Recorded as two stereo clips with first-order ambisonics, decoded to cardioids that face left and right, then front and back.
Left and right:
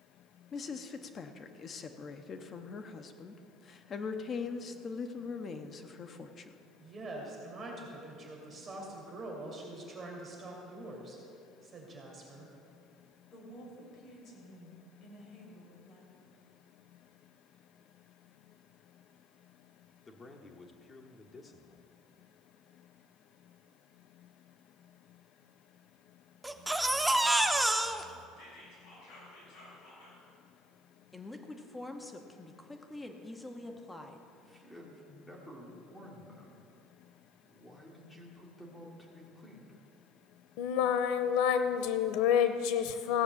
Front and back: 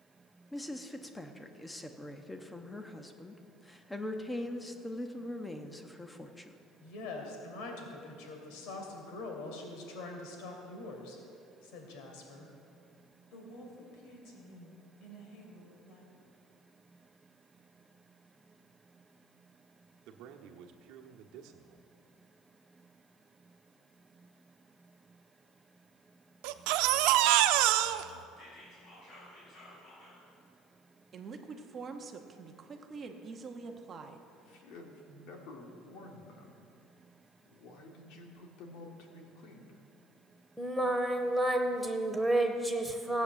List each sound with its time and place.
0.5 s a woman speaking: 75° left, 0.7 m
6.8 s a woman speaking: 25° right, 2.5 m
13.3 s a woman speaking: 35° left, 3.5 m
20.1 s a man speaking: 160° left, 1.1 m
26.4 s a baby crying: 175° right, 0.5 m
28.4 s whispering: 55° left, 6.5 m
31.1 s a woman speaking: 160° left, 0.8 m
34.3 s a man speaking: 5° left, 2 m
40.6 s singing: 90° left, 0.8 m